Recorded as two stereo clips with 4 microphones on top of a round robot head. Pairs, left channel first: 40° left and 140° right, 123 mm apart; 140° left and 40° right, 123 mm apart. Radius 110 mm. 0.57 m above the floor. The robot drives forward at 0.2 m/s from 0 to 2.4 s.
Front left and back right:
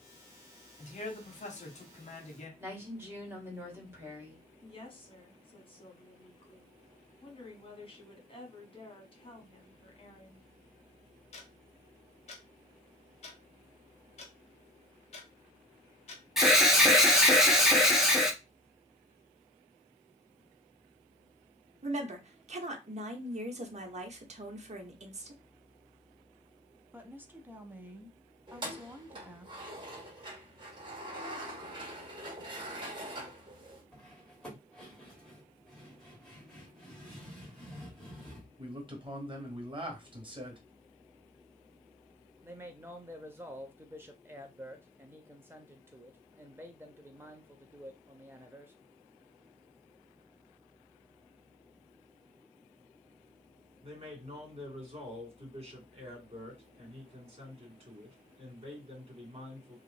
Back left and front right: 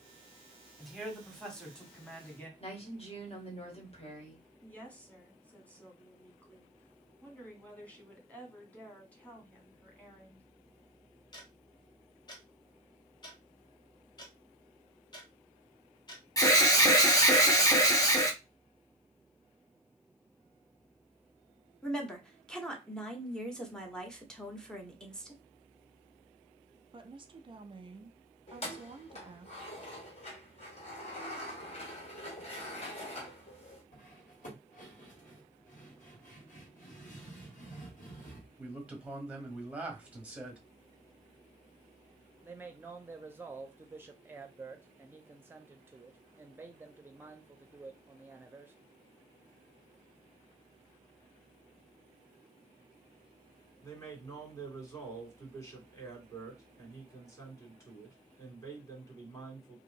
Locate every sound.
0.8 s a man speaking: 50° left, 1.4 m; by 2.5 s 60° left, 1.2 m
2.6 s a woman speaking: 155° left, 1.9 m
4.6 s a woman speaking: 65° left, 1.6 m
11.3 s ticking: 80° left, 0.7 m
16.4 s an alarm: 140° left, 1.3 m
21.8 s a woman speaking: 140° right, 1.1 m
26.9 s a woman speaking: 65° right, 0.7 m
28.5 s keys jangling: 175° left, 1.6 m
33.9 s cutlery clinking: 130° left, 1.5 m
38.6 s a man speaking: 120° right, 1.5 m
42.4 s a man speaking: 90° right, 0.6 m
53.8 s a man speaking: 165° right, 2 m